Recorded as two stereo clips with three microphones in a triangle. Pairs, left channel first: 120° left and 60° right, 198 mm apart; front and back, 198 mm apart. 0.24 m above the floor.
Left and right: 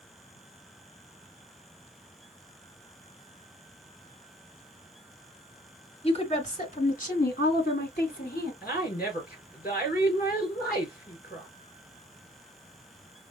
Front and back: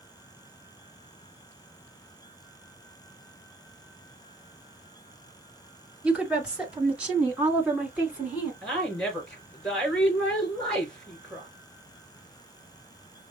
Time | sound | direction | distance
6.0 | a woman speaking | 100° left | 1.6 m
8.6 | a woman speaking | 85° left | 3.5 m